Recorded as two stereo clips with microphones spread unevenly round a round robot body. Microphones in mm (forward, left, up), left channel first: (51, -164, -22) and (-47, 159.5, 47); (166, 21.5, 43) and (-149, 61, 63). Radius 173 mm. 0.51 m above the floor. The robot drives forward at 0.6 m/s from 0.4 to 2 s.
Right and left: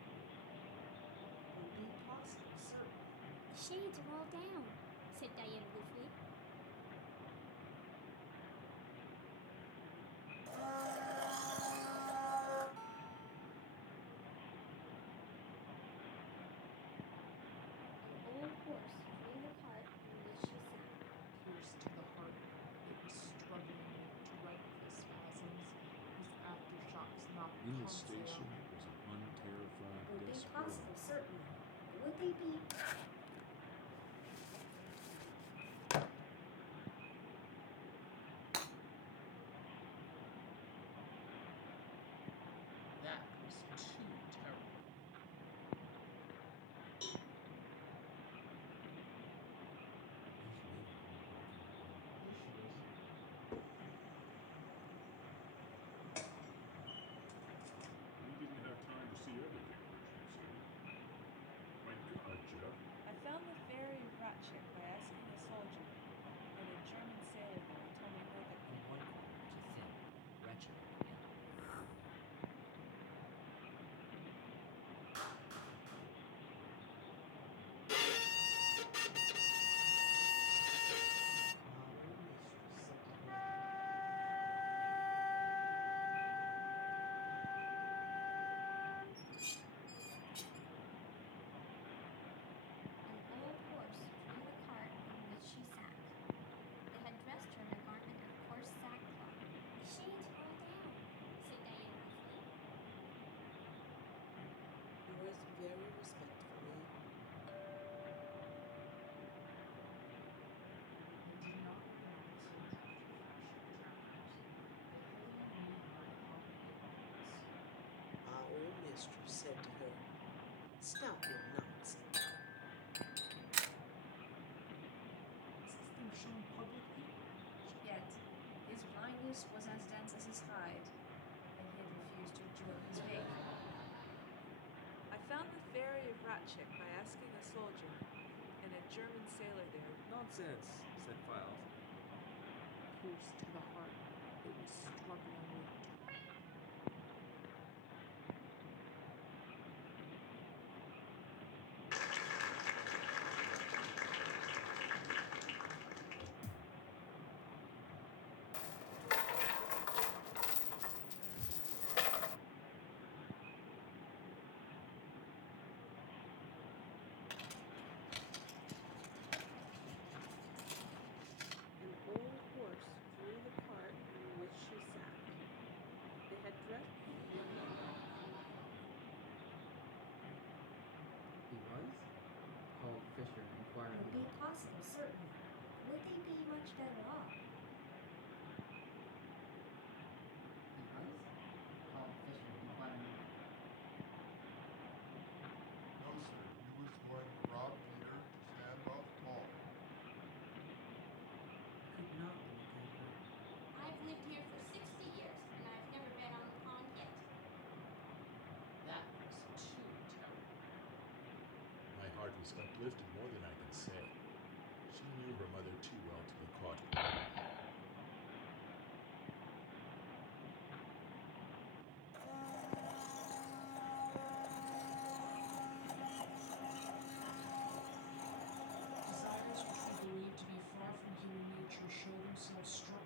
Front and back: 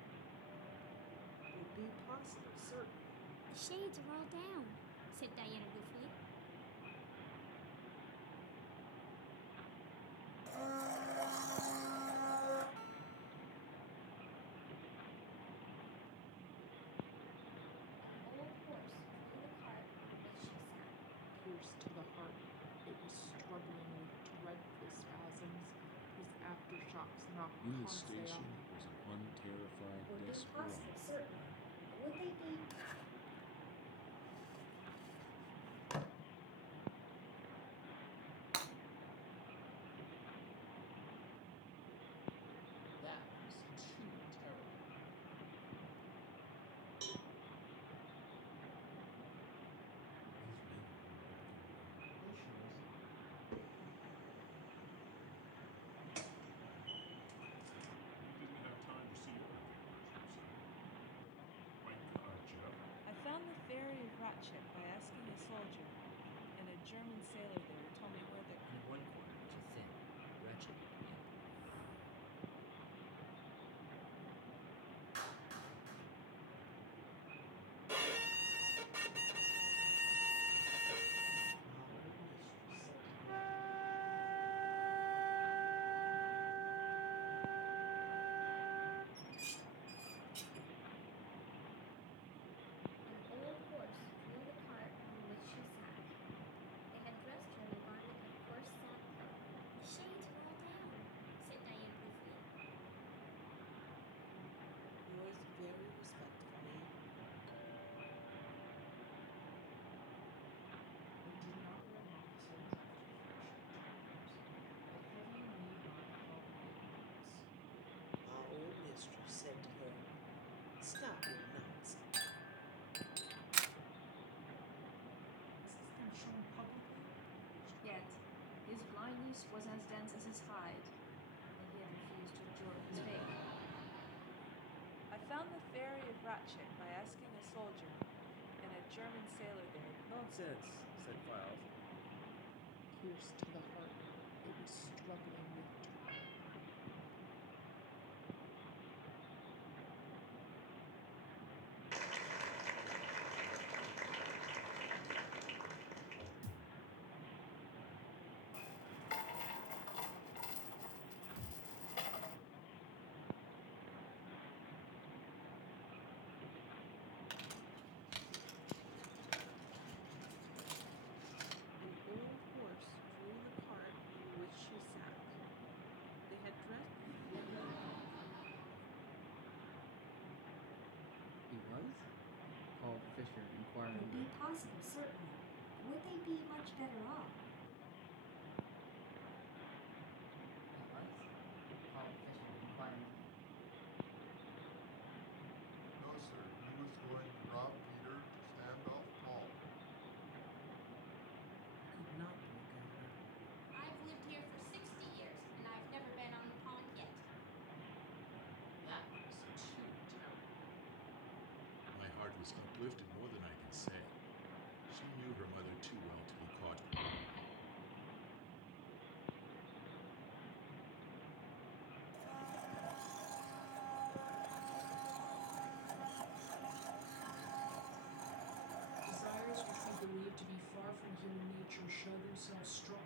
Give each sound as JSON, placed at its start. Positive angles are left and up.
{"t": 1.3, "sound": "a woman speaking", "azimuth_deg": 120, "distance_m": 1.8}
{"t": 3.5, "sound": "a woman speaking", "azimuth_deg": 155, "distance_m": 0.8}
{"t": 10.5, "sound": "a blender", "azimuth_deg": 90, "distance_m": 2.5}
{"t": 12.8, "sound": "a guitar", "azimuth_deg": 145, "distance_m": 1.2}
{"t": 18.0, "sound": "a woman speaking", "azimuth_deg": -175, "distance_m": 3.5}
{"t": 21.3, "sound": "a woman speaking", "azimuth_deg": 85, "distance_m": 1.7}
{"t": 27.6, "sound": "a man speaking", "azimuth_deg": 25, "distance_m": 1.1}
{"t": 29.9, "sound": "a woman speaking", "azimuth_deg": -115, "distance_m": 2.0}
{"t": 32.7, "sound": "a zipper", "azimuth_deg": -95, "distance_m": 0.5}
{"t": 38.5, "sound": "breaking glass", "azimuth_deg": 145, "distance_m": 3.0}
{"t": 43.0, "sound": "a woman speaking", "azimuth_deg": -80, "distance_m": 2.5}
{"t": 47.0, "sound": "a cowbell", "azimuth_deg": -160, "distance_m": 2.5}
{"t": 50.4, "sound": "a man speaking", "azimuth_deg": 125, "distance_m": 8.0}
{"t": 52.2, "sound": "a man speaking", "azimuth_deg": 120, "distance_m": 5.5}
{"t": 53.5, "sound": "a crack", "azimuth_deg": -150, "distance_m": 2.0}
{"t": 58.2, "sound": "a man speaking", "azimuth_deg": 170, "distance_m": 4.0}
{"t": 63.1, "sound": "a woman speaking", "azimuth_deg": 35, "distance_m": 0.7}
{"t": 68.7, "sound": "a man speaking", "azimuth_deg": 135, "distance_m": 1.8}
{"t": 71.4, "sound": "a whoosh", "azimuth_deg": -85, "distance_m": 3.0}
{"t": 75.2, "sound": "a clap", "azimuth_deg": 115, "distance_m": 5.5}
{"t": 77.9, "sound": "a violin", "azimuth_deg": -100, "distance_m": 0.7}
{"t": 81.6, "sound": "a woman speaking", "azimuth_deg": 115, "distance_m": 4.5}
{"t": 83.2, "sound": "a flute", "azimuth_deg": -165, "distance_m": 1.2}
{"t": 89.2, "sound": "dishes clattering", "azimuth_deg": -175, "distance_m": 4.0}
{"t": 93.1, "sound": "a woman speaking", "azimuth_deg": -90, "distance_m": 3.0}
{"t": 99.8, "sound": "a woman speaking", "azimuth_deg": 115, "distance_m": 4.0}
{"t": 105.1, "sound": "a woman speaking", "azimuth_deg": -120, "distance_m": 1.7}
{"t": 107.5, "sound": "a clink", "azimuth_deg": -145, "distance_m": 2.5}
{"t": 111.2, "sound": "a woman speaking", "azimuth_deg": 105, "distance_m": 9.0}
{"t": 118.2, "sound": "a woman speaking", "azimuth_deg": -120, "distance_m": 1.4}
{"t": 121.0, "sound": "a clink", "azimuth_deg": -170, "distance_m": 3.0}
{"t": 123.5, "sound": "a camera shutter", "azimuth_deg": 135, "distance_m": 0.8}
{"t": 125.6, "sound": "a woman speaking", "azimuth_deg": -145, "distance_m": 4.0}
{"t": 127.8, "sound": "a woman speaking", "azimuth_deg": -85, "distance_m": 1.4}
{"t": 132.6, "sound": "laughter", "azimuth_deg": 130, "distance_m": 8.0}
{"t": 135.1, "sound": "a woman speaking", "azimuth_deg": -95, "distance_m": 1.1}
{"t": 140.1, "sound": "a man speaking", "azimuth_deg": -50, "distance_m": 0.9}
{"t": 142.9, "sound": "a woman speaking", "azimuth_deg": -20, "distance_m": 0.9}
{"t": 146.0, "sound": "a cat meowing", "azimuth_deg": 95, "distance_m": 1.9}
{"t": 151.9, "sound": "a clap", "azimuth_deg": -115, "distance_m": 1.5}
{"t": 156.4, "sound": "a thud", "azimuth_deg": -155, "distance_m": 3.0}
{"t": 158.5, "sound": "a rattle", "azimuth_deg": -75, "distance_m": 0.6}
{"t": 161.4, "sound": "a thud", "azimuth_deg": 140, "distance_m": 3.0}
{"t": 167.3, "sound": "crumpling", "azimuth_deg": 170, "distance_m": 3.5}
{"t": 171.8, "sound": "a woman speaking", "azimuth_deg": 160, "distance_m": 1.2}
{"t": 177.0, "sound": "laughter", "azimuth_deg": 105, "distance_m": 6.5}
{"t": 181.5, "sound": "a man speaking", "azimuth_deg": 145, "distance_m": 1.1}
{"t": 183.8, "sound": "a woman speaking", "azimuth_deg": 100, "distance_m": 4.0}
{"t": 190.8, "sound": "a man speaking", "azimuth_deg": 150, "distance_m": 3.0}
{"t": 196.0, "sound": "a man speaking", "azimuth_deg": 140, "distance_m": 2.5}
{"t": 201.8, "sound": "a woman speaking", "azimuth_deg": 95, "distance_m": 4.0}
{"t": 203.7, "sound": "a woman speaking", "azimuth_deg": 150, "distance_m": 3.5}
{"t": 208.8, "sound": "a woman speaking", "azimuth_deg": 140, "distance_m": 5.0}
{"t": 211.9, "sound": "a man speaking", "azimuth_deg": 150, "distance_m": 1.6}
{"t": 216.9, "sound": "a gunshot", "azimuth_deg": -80, "distance_m": 1.0}
{"t": 222.1, "sound": "a blender", "azimuth_deg": -150, "distance_m": 0.7}
{"t": 229.1, "sound": "a woman speaking", "azimuth_deg": 125, "distance_m": 9.0}